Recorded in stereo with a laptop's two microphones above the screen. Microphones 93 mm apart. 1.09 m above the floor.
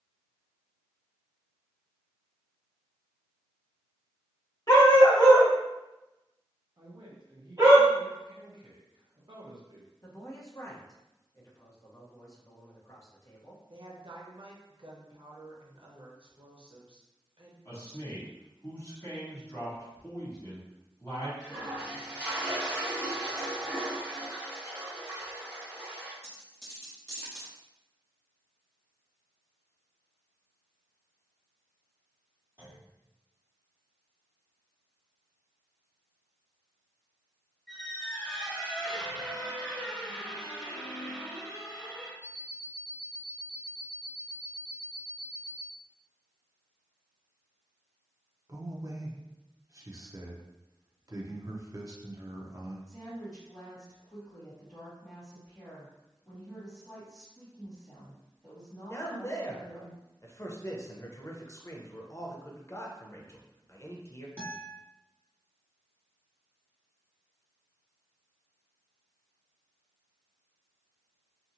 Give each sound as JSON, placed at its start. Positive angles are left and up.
{"t": 4.7, "sound": "a dog barking", "side_deg": 40, "distance_m": 1.3}
{"t": 6.8, "sound": "a man speaking", "side_deg": -55, "distance_m": 0.7}
{"t": 10.0, "sound": "a man speaking", "side_deg": 35, "distance_m": 0.8}
{"t": 13.7, "sound": "a woman speaking", "side_deg": -60, "distance_m": 0.9}
{"t": 17.6, "sound": "a man speaking", "side_deg": 35, "distance_m": 1.8}
{"t": 21.4, "sound": "a toilet flushing", "side_deg": -25, "distance_m": 1.3}
{"t": 26.2, "sound": "a dropped coin", "side_deg": 35, "distance_m": 0.9}
{"t": 32.6, "sound": "a clunk", "side_deg": -25, "distance_m": 1.6}
{"t": 37.7, "sound": "a squeak", "side_deg": 10, "distance_m": 0.9}
{"t": 42.2, "sound": "an alarm clock", "side_deg": -75, "distance_m": 1.2}
{"t": 48.5, "sound": "a man speaking", "side_deg": -35, "distance_m": 0.6}
{"t": 52.9, "sound": "a woman speaking", "side_deg": 5, "distance_m": 1.8}
{"t": 58.9, "sound": "a man speaking", "side_deg": 30, "distance_m": 0.6}
{"t": 64.4, "sound": "a guitar", "side_deg": -15, "distance_m": 1.1}